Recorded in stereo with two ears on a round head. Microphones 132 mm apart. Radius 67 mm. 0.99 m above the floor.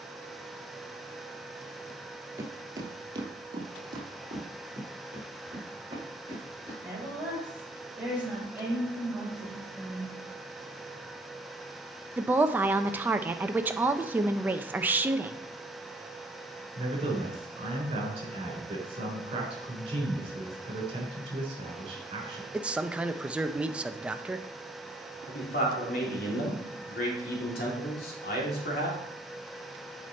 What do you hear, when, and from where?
2.4 s footsteps: 20° right (ahead or behind), 1.0 m; by 6.7 s 30° right (ahead or behind), 5 m
6.8 s a woman speaking: 15° right (ahead or behind), 4.5 m
12.2 s a woman speaking: 10° right (ahead or behind), 0.6 m
16.8 s a man speaking: 40° right (ahead or behind), 4 m
22.5 s a man speaking: 10° right (ahead or behind), 0.5 m
25.3 s a man speaking: 70° left (ahead or behind), 3 m